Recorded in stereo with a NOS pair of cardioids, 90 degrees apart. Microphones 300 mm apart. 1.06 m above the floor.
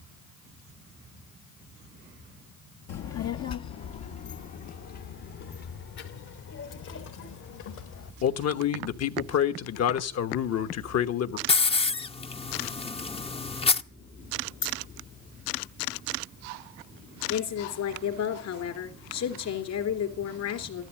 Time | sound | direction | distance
2.9 | a child speaking | 50° left | 0.8 m
8.2 | a man speaking | 55° left | 1.3 m
11.5 | a hiss | 20° left | 0.7 m
14.6 | a dropped coin | 65° left | 4 m
17.3 | a woman speaking | 65° left | 3.5 m